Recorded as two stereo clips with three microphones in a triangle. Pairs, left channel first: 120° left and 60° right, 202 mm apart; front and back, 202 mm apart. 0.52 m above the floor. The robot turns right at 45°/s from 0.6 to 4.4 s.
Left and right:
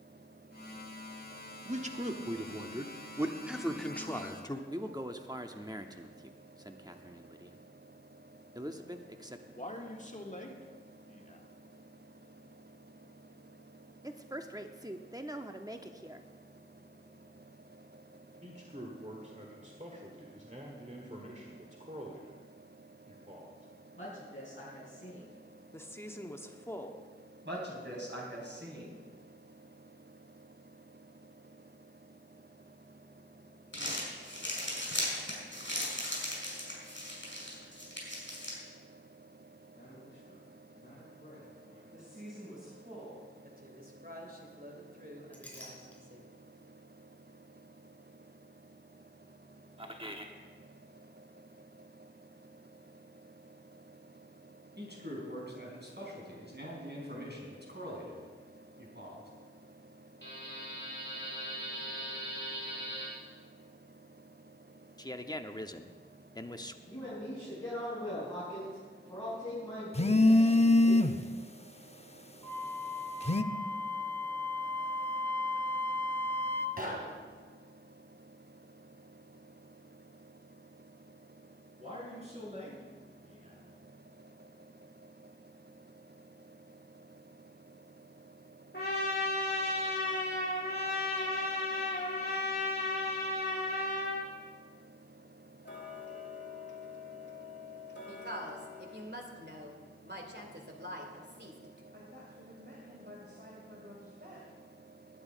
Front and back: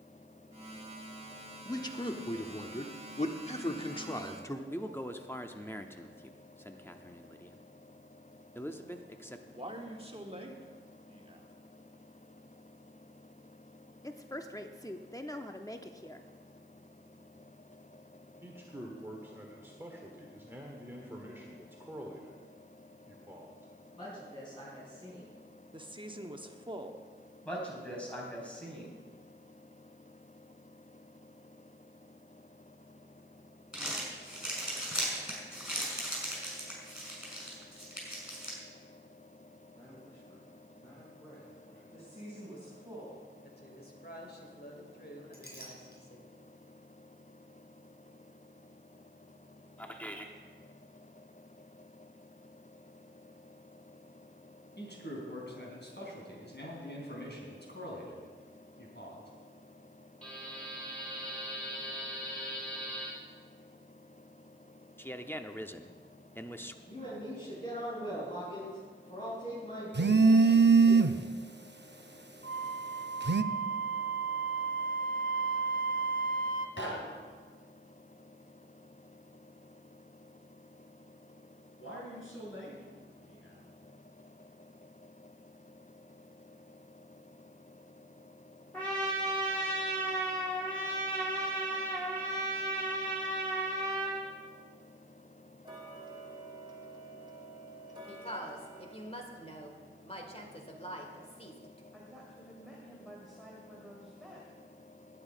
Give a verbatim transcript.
Which group, we'd have wondered, would ever contrive to... We will go as far as Meriton with you, said Catherine and Lydia. Elizabeth, accept... Why are you so late, Nina? It's first-rate soup. They know how to make it here. Each group works at its specialties and the information that's correlated. He paused. Much of this I have seen. The season was full. Much of this I have seen. Each group works at its specialties and the information that's correlated. He paused. She had again arisen, then was... You and me should get on well, Lockett, for I'll take my... Why are you so late?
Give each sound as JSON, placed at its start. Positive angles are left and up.
{"t": 1.6, "sound": "a man speaking", "azimuth_deg": -60, "distance_m": 1.1}
{"t": 4.7, "sound": "a man speaking", "azimuth_deg": -55, "distance_m": 0.7}
{"t": 9.6, "sound": "a man speaking", "azimuth_deg": 140, "distance_m": 1.6}
{"t": 14.0, "sound": "a woman speaking", "azimuth_deg": -35, "distance_m": 0.6}
{"t": 18.4, "sound": "a man speaking", "azimuth_deg": -105, "distance_m": 1.5}
{"t": 24.0, "sound": "a woman speaking", "azimuth_deg": 65, "distance_m": 5.0}
{"t": 25.7, "sound": "a woman speaking", "azimuth_deg": 180, "distance_m": 0.9}
{"t": 27.4, "sound": "a woman speaking", "azimuth_deg": -85, "distance_m": 4.0}
{"t": 33.7, "sound": "crumpling", "azimuth_deg": 95, "distance_m": 5.0}
{"t": 39.8, "sound": "a man speaking", "azimuth_deg": 75, "distance_m": 3.5}
{"t": 41.9, "sound": "a woman speaking", "azimuth_deg": -105, "distance_m": 3.5}
{"t": 43.4, "sound": "a man speaking", "azimuth_deg": -25, "distance_m": 2.5}
{"t": 45.3, "sound": "a clink", "azimuth_deg": 35, "distance_m": 3.5}
{"t": 49.8, "sound": "a man speaking", "azimuth_deg": -75, "distance_m": 1.0}
{"t": 54.8, "sound": "a man speaking", "azimuth_deg": -30, "distance_m": 4.0}
{"t": 60.2, "sound": "a buzzer", "azimuth_deg": 85, "distance_m": 4.5}
{"t": 65.0, "sound": "a man speaking", "azimuth_deg": 65, "distance_m": 0.7}
{"t": 66.9, "sound": "a man speaking", "azimuth_deg": 50, "distance_m": 5.0}
{"t": 69.9, "sound": "a phone buzzing", "azimuth_deg": 170, "distance_m": 0.5}
{"t": 72.4, "sound": "a flute", "azimuth_deg": 40, "distance_m": 0.9}
{"t": 76.8, "sound": "knocking", "azimuth_deg": -15, "distance_m": 3.0}
{"t": 81.8, "sound": "a man speaking", "azimuth_deg": -5, "distance_m": 6.5}
{"t": 88.7, "sound": "a trumpet", "azimuth_deg": 85, "distance_m": 4.5}
{"t": 95.7, "sound": "ticking", "azimuth_deg": 115, "distance_m": 1.9}
{"t": 98.1, "sound": "a woman speaking", "azimuth_deg": -55, "distance_m": 2.0}
{"t": 101.9, "sound": "a woman speaking", "azimuth_deg": -90, "distance_m": 2.0}